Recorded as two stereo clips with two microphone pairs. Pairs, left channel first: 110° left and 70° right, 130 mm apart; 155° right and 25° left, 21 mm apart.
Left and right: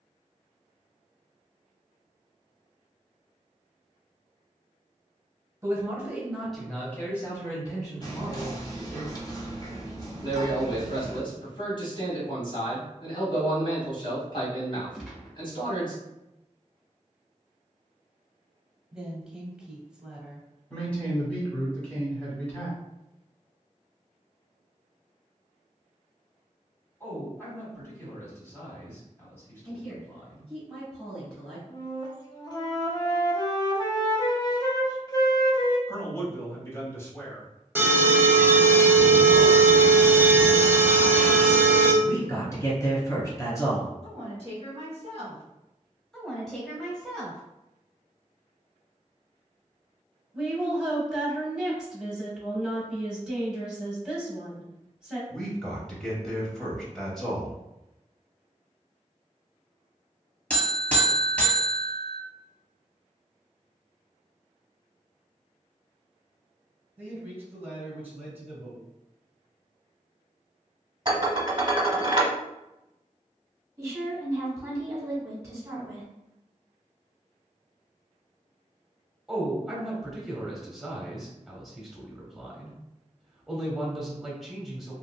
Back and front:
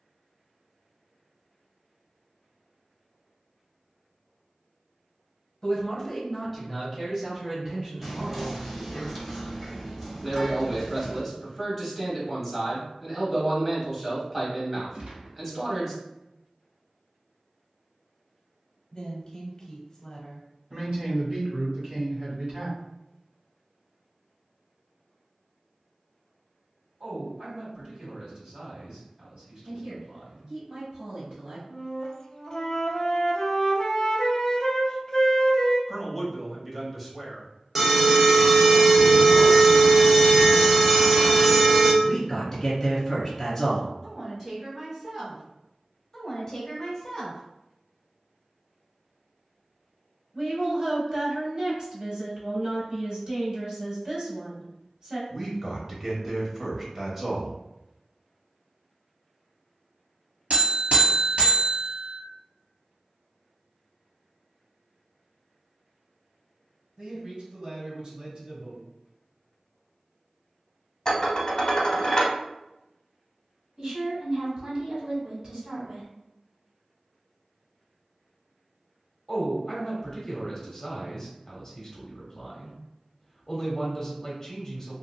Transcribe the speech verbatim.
With Martha Ignatyevna carries out her intentions marvelously. It's Larry, always restless, preferred to stand at one side, an elbow on the mantel-shelf, pipe in mouth. And Stoddard's Then came Keith's letter. To maintain the beat route, the cane had to be tapped. "Oh, I'm not particular as to size," Alice And hastily here, replied. keep my pawling till I. Colonel Woodville had begun to swear. We've got to get there first, that's all. I want to take her myself. I want to take her myself. We will hope that her next visit will not be as dangerous as this one. Said We've got to get there first, that's all. They had reached the ladder which led to the boat. Be sure and have plenty of liquid to start with. "Oh, I'm not particular as to size," Alice hastily replied. "Only one doesn't like changing so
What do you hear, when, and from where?
5.6 s a man speaking: 120° right, 1.2 m; by 9.0 s 70° left, 1.9 m
8.0 s whispering: 100° left, 1.0 m
10.2 s a man speaking: 100° left, 1.6 m
14.9 s a gunshot: 20° left, 1.0 m
18.9 s a woman speaking: 150° right, 1.0 m
20.7 s a man speaking: 35° left, 1.6 m
27.0 s a man speaking: 50° left, 1.8 m
29.6 s a woman speaking: 30° left, 1.2 m
31.7 s a flute: 150° left, 0.6 m
35.9 s a man speaking: 105° left, 0.9 m
37.8 s an alarm: 20° right, 0.7 m
42.0 s a man speaking: 150° left, 1.7 m
44.0 s a woman speaking: 80° left, 2.0 m
46.1 s a woman speaking: 170° right, 1.2 m
50.3 s a woman speaking: 10° left, 1.1 m
55.3 s a man speaking: 35° left, 0.9 m
60.5 s a buzzer: 30° left, 1.5 m
67.0 s a man speaking: 5° left, 1.6 m
71.0 s dishes clattering: 105° right, 0.8 m
73.8 s a woman speaking: 15° right, 1.6 m
79.3 s a man speaking: 160° right, 1.0 m